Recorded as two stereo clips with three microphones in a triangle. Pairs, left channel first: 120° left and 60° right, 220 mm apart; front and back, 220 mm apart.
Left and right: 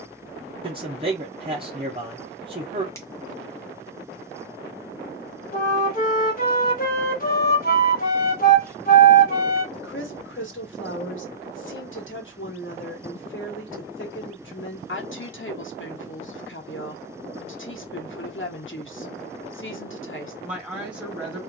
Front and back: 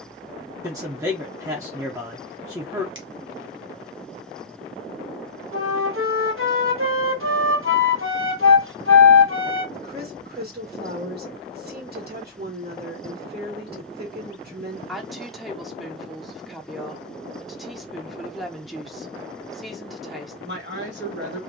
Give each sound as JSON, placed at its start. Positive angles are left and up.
{"t": 0.6, "sound": "a man speaking", "azimuth_deg": -110, "distance_m": 0.8}
{"t": 3.0, "sound": "a finger snap", "azimuth_deg": -165, "distance_m": 0.9}
{"t": 5.5, "sound": "a flute", "azimuth_deg": 170, "distance_m": 1.0}
{"t": 9.7, "sound": "a woman speaking", "azimuth_deg": 140, "distance_m": 1.5}
{"t": 14.9, "sound": "a woman speaking", "azimuth_deg": 90, "distance_m": 0.9}
{"t": 20.4, "sound": "a woman speaking", "azimuth_deg": -145, "distance_m": 1.4}